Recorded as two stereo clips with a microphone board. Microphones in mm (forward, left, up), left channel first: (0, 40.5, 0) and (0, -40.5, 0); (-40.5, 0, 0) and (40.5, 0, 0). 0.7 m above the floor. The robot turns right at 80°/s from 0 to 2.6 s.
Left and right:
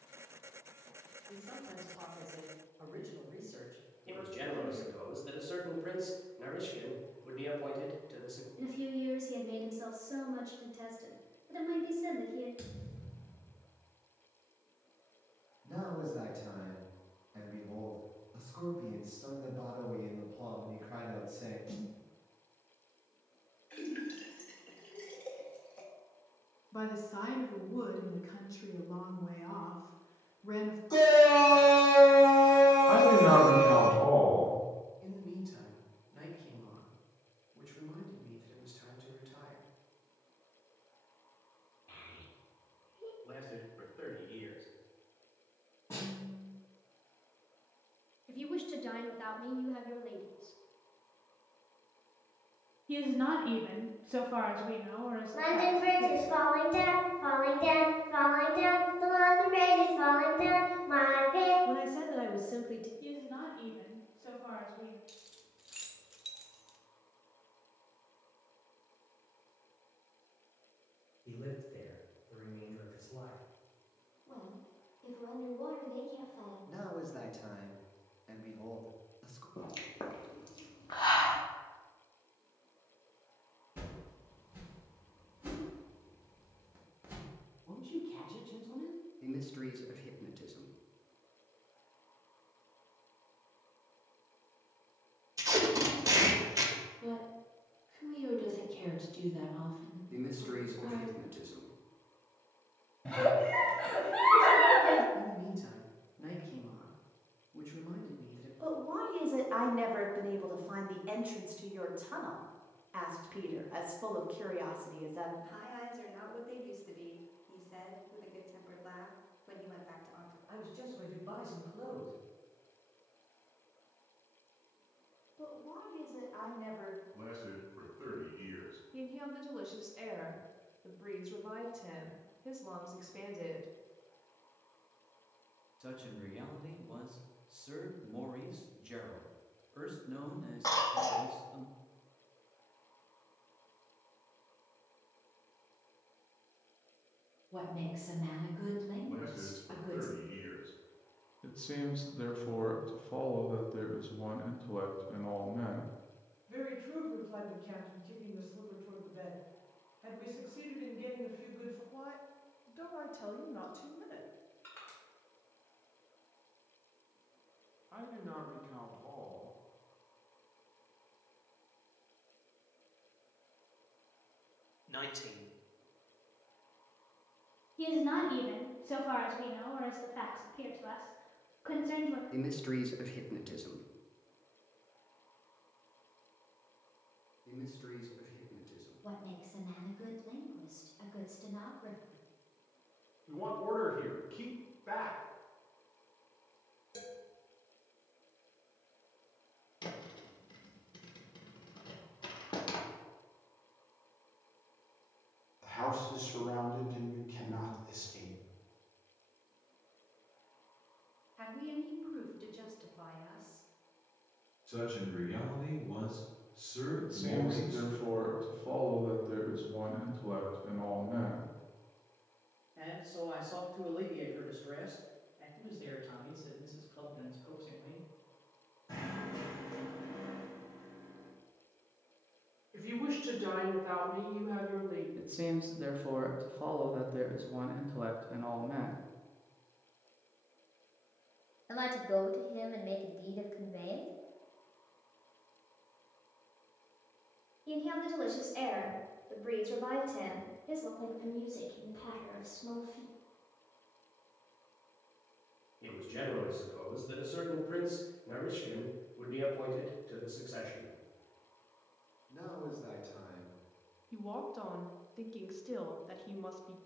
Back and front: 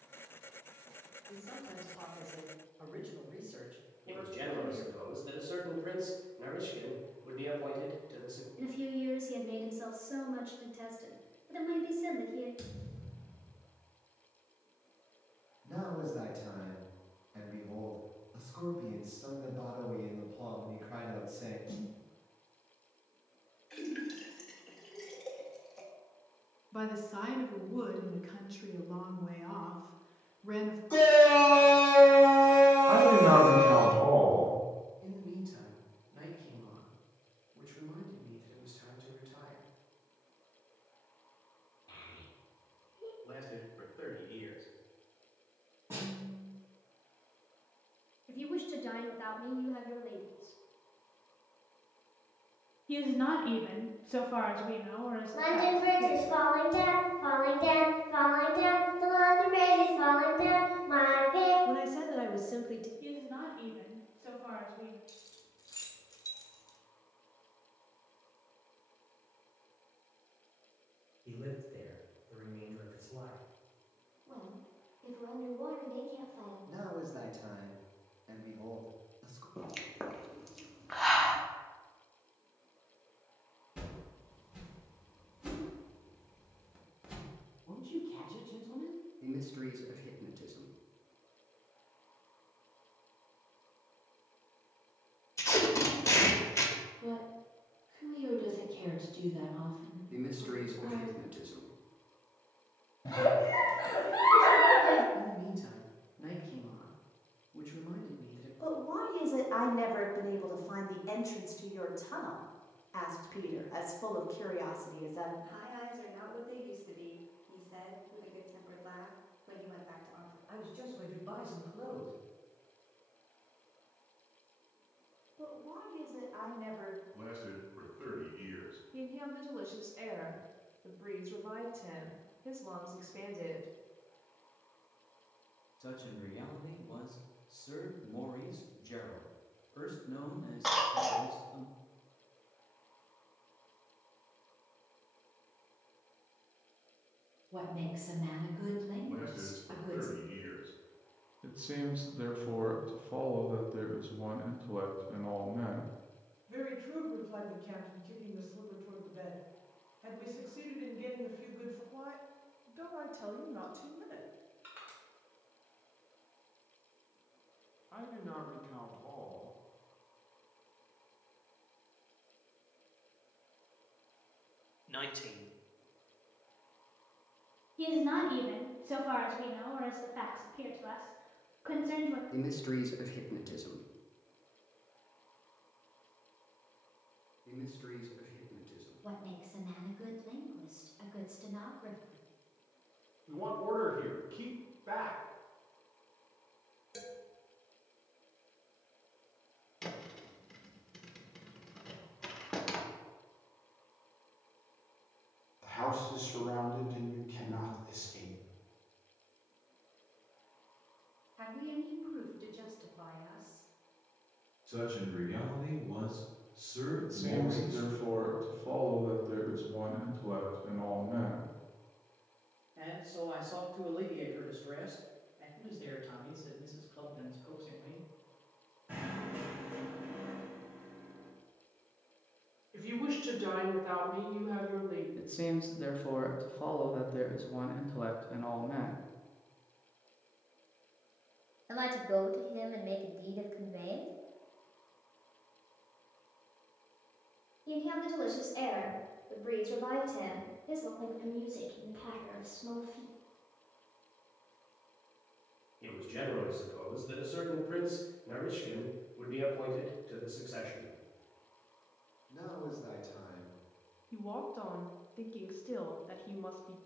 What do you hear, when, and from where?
1.3 s a man speaking: 170° right, 1.0 m; by 5.1 s 65° right, 1.0 m
4.1 s a man speaking: straight ahead, 1.5 m
8.6 s a woman speaking: 55° right, 1.3 m
12.6 s a thud: 20° right, 1.3 m
15.6 s a man speaking: 45° right, 1.8 m
21.7 s a snare drum: 170° left, 0.9 m
23.7 s a splash: 110° left, 0.7 m
26.7 s a woman speaking: 90° left, 0.9 m
30.9 s a shout: 115° left, 1.7 m
32.9 s a man speaking: 35° left, 1.0 m
35.0 s a man speaking: straight ahead, 2 m
41.9 s a child speaking: 140° left, 1.4 m
43.2 s a man speaking: 145° left, 1.6 m
45.9 s a snare drum: 45° left, 1.7 m
48.3 s a woman speaking: 155° left, 0.8 m
52.9 s a woman speaking: 130° right, 0.6 m
55.3 s singing: 160° left, 1.1 m
61.6 s a woman speaking: 115° left, 0.6 m
63.0 s a woman speaking: 60° left, 1.5 m
65.1 s keys jangling: 170° right, 0.5 m
71.2 s a man speaking: 55° left, 2.0 m
74.3 s a woman speaking: 50° left, 1.3 m
76.7 s a man speaking: 5° left, 0.8 m
79.6 s a pop: 90° left, 0.6 m
83.8 s a whoosh: 65° right, 1.1 m
87.7 s a woman speaking: 165° left, 1.5 m
89.2 s a man speaking: 5° left, 0.6 m
95.4 s tape being pulled: 130° right, 0.6 m
97.0 s a woman speaking: 5° left, 1.3 m
100.1 s a man speaking: 60° right, 1.0 m
103.0 s a giggle: 165° left, 0.7 m
105.1 s a man speaking: 135° left, 0.8 m
108.6 s a woman speaking: 155° right, 0.9 m
115.4 s a woman speaking: 5° left, 1.4 m
120.5 s a man speaking: 65° right, 1.3 m
125.4 s a woman speaking: 45° left, 1.3 m
127.1 s a man speaking: 60° right, 1.7 m
128.9 s a woman speaking: 15° right, 0.9 m
135.8 s a man speaking: 165° right, 0.9 m
140.6 s a cough: 90° left, 0.6 m
147.5 s a woman speaking: straight ahead, 1.7 m
149.1 s a man speaking: 60° left, 1.3 m
151.4 s a man speaking: 40° left, 0.6 m
156.5 s a woman speaking: 25° right, 1.5 m
161.9 s a woman speaking: 45° left, 0.8 m
164.6 s crushing: 50° left, 1.3 m
167.9 s a man speaking: 125° right, 0.7 m
174.9 s a man speaking: 115° left, 0.6 m
177.8 s a woman speaking: 45° left, 0.9 m
182.3 s a man speaking: 165° left, 0.6 m
187.4 s a man speaking: 115° left, 1.3 m
189.0 s a woman speaking: 75° left, 1.7 m
193.3 s a man speaking: 10° left, 1.9 m
196.9 s a man speaking: 90° left, 1.5 m
199.8 s a thud: 95° left, 0.5 m
205.6 s a man speaking: 125° left, 1.5 m
211.4 s a woman speaking: 15° left, 1.4 m
214.7 s a man speaking: 15° left, 2 m
217.0 s a man speaking: 25° right, 1.3 m
222.8 s a man speaking: 15° right, 1.4 m
225.6 s a man speaking: 120° left, 2 m
228.9 s knocking: 65° left, 1.2 m
232.7 s a woman speaking: 35° right, 1.7 m
235.2 s a man speaking: 130° right, 0.6 m
241.7 s a woman speaking: 45° left, 0.6 m
247.7 s a woman speaking: 170° left, 1.2 m
251.0 s a woman speaking: 70° left, 1.1 m
255.8 s a man speaking: 105° left, 1.4 m
262.3 s a man speaking: 155° left, 1.1 m
264.1 s a woman speaking: 175° left, 0.6 m